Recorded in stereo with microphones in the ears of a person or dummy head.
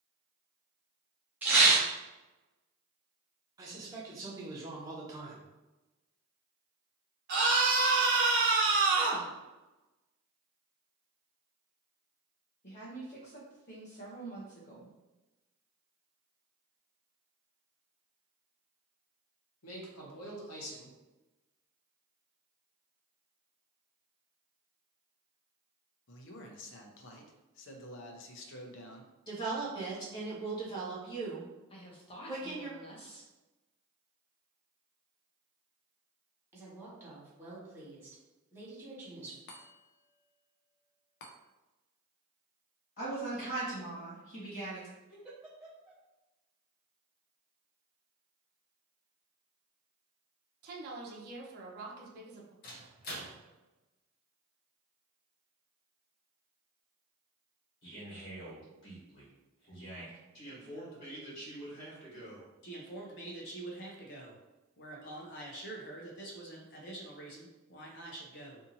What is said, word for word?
I suspected something was wrong all the time. Ah! He had me fix up the thing several months ago. Make a boiled icing. Well, you are in a sad plight, said the lad as he strode down. Develop it, and it will develop you. I have thought, Quicken your Baroness. As I walked off, well pleased, Lady Georgina's... I was unkind to Mama, he began ex- Ten dollars a year for a rock as big as a... He inhaled deeply and yanked. She informed me that she would have to go. She informed me that she would have to go, whereupon I assured her that this was an additional reason why I should go.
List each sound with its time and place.
1.4 s tearing paper: 10° right (ahead or behind), 0.6 m
3.6 s a man speaking: 20° right (ahead or behind), 0.7 m
7.3 s a scream: 55° right (ahead or behind), 1.2 m
12.6 s a woman speaking: 45° left (ahead or behind), 0.7 m
19.6 s a man speaking: 75° left (ahead or behind), 0.9 m
26.1 s a man speaking: 65° left (ahead or behind), 0.5 m
29.3 s a woman speaking: 25° left (ahead or behind), 1.2 m
31.7 s a woman speaking: 30° left (ahead or behind), 0.8 m
36.5 s a woman speaking: 15° right (ahead or behind), 1.4 m
39.5 s a chime: 60° left (ahead or behind), 0.5 m
43.0 s a woman speaking: 45° left (ahead or behind), 1.6 m
45.1 s a giggle: 10° right (ahead or behind), 1.4 m
50.6 s a woman speaking: 60° right (ahead or behind), 0.8 m
52.6 s a microwave: 60° left (ahead or behind), 0.9 m
57.8 s a man speaking: 50° left (ahead or behind), 1.2 m
60.4 s a man speaking: 55° left (ahead or behind), 1.4 m
62.6 s a man speaking: 55° left (ahead or behind), 0.6 m